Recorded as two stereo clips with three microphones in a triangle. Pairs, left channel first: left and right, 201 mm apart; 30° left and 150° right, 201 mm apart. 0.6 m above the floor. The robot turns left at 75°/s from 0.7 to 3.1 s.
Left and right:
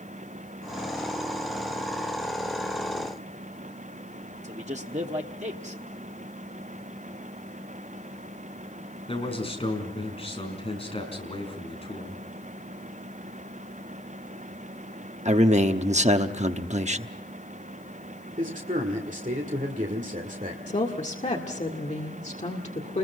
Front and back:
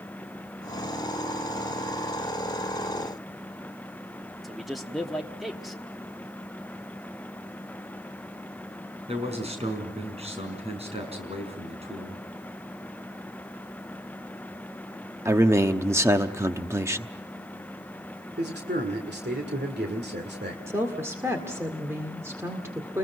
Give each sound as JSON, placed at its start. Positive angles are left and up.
{"t": 4.4, "sound": "a man speaking", "azimuth_deg": -60, "distance_m": 1.0}
{"t": 9.1, "sound": "a man speaking", "azimuth_deg": 150, "distance_m": 5.0}
{"t": 15.2, "sound": "a man speaking", "azimuth_deg": -85, "distance_m": 0.9}
{"t": 18.4, "sound": "a man speaking", "azimuth_deg": -135, "distance_m": 2.0}
{"t": 20.7, "sound": "a woman speaking", "azimuth_deg": 135, "distance_m": 1.9}